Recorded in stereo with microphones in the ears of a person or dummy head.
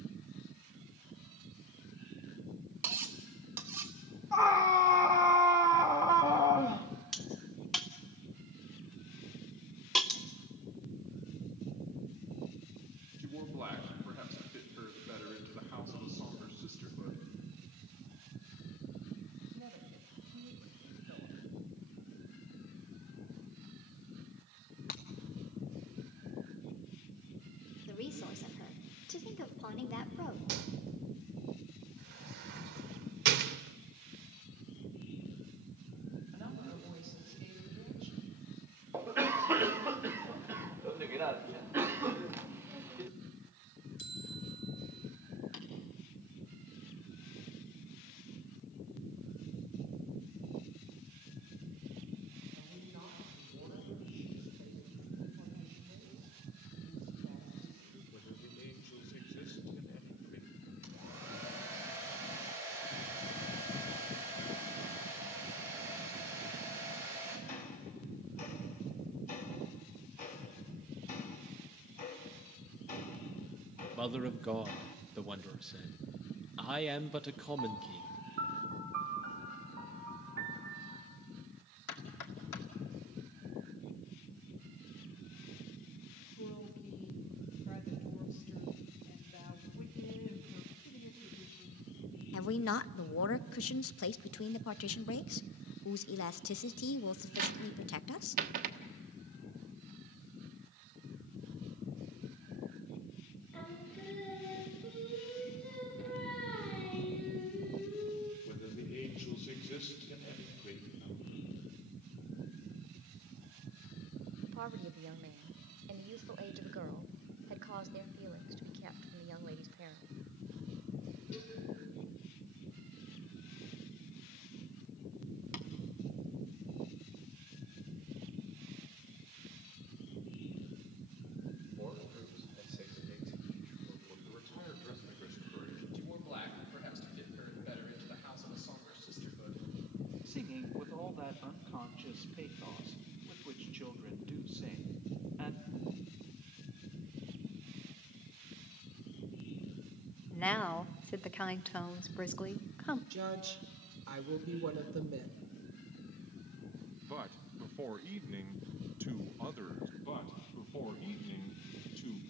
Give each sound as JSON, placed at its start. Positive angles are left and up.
{"t": 2.8, "sound": "cutlery clinking", "side_deg": -15, "distance_m": 1.1}
{"t": 4.3, "sound": "a scream", "side_deg": 20, "distance_m": 0.8}
{"t": 7.1, "sound": "a crack", "side_deg": 0, "distance_m": 1.0}
{"t": 13.2, "sound": "a man speaking", "side_deg": -15, "distance_m": 3.0}
{"t": 19.5, "sound": "a man speaking", "side_deg": -65, "distance_m": 1.7}
{"t": 24.9, "sound": "breaking glass", "side_deg": 45, "distance_m": 1.4}
{"t": 27.9, "sound": "a woman speaking", "side_deg": 55, "distance_m": 1.8}
{"t": 30.5, "sound": "a rattle", "side_deg": -60, "distance_m": 0.6}
{"t": 36.3, "sound": "a woman speaking", "side_deg": -30, "distance_m": 9.0}
{"t": 38.9, "sound": "a cough", "side_deg": -10, "distance_m": 0.9}
{"t": 44.0, "sound": "a bell", "side_deg": 50, "distance_m": 1.8}
{"t": 45.5, "sound": "tapping", "side_deg": 65, "distance_m": 4.0}
{"t": 52.5, "sound": "a woman speaking", "side_deg": -45, "distance_m": 6.5}
{"t": 58.1, "sound": "a man speaking", "side_deg": 60, "distance_m": 2.5}
{"t": 60.8, "sound": "a hair dryer", "side_deg": -15, "distance_m": 4.0}
{"t": 67.5, "sound": "ticking", "side_deg": 40, "distance_m": 1.8}
{"t": 74.0, "sound": "a man speaking", "side_deg": -5, "distance_m": 1.0}
{"t": 77.6, "sound": "a piano", "side_deg": -50, "distance_m": 4.5}
{"t": 81.9, "sound": "knocking", "side_deg": 65, "distance_m": 2.0}
{"t": 86.4, "sound": "a woman speaking", "side_deg": 40, "distance_m": 2.5}
{"t": 92.3, "sound": "a woman speaking", "side_deg": 65, "distance_m": 0.6}
{"t": 97.3, "sound": "a cupboard door", "side_deg": -45, "distance_m": 1.1}
{"t": 103.5, "sound": "singing", "side_deg": 5, "distance_m": 3.5}
{"t": 108.5, "sound": "a man speaking", "side_deg": 35, "distance_m": 5.0}
{"t": 114.4, "sound": "a woman speaking", "side_deg": -55, "distance_m": 0.7}
{"t": 121.3, "sound": "a cowbell", "side_deg": 35, "distance_m": 9.0}
{"t": 125.5, "sound": "tapping", "side_deg": 45, "distance_m": 0.9}
{"t": 131.8, "sound": "a man speaking", "side_deg": -5, "distance_m": 5.5}
{"t": 134.2, "sound": "a man speaking", "side_deg": 20, "distance_m": 5.0}
{"t": 135.9, "sound": "a man speaking", "side_deg": 30, "distance_m": 7.0}
{"t": 140.2, "sound": "a man speaking", "side_deg": -10, "distance_m": 1.7}
{"t": 145.7, "sound": "a thud", "side_deg": -35, "distance_m": 3.5}
{"t": 150.3, "sound": "a woman speaking", "side_deg": 10, "distance_m": 0.6}
{"t": 153.1, "sound": "a woman speaking", "side_deg": -65, "distance_m": 1.2}
{"t": 157.0, "sound": "a man speaking", "side_deg": -10, "distance_m": 0.7}
{"t": 160.0, "sound": "a man speaking", "side_deg": 30, "distance_m": 1.5}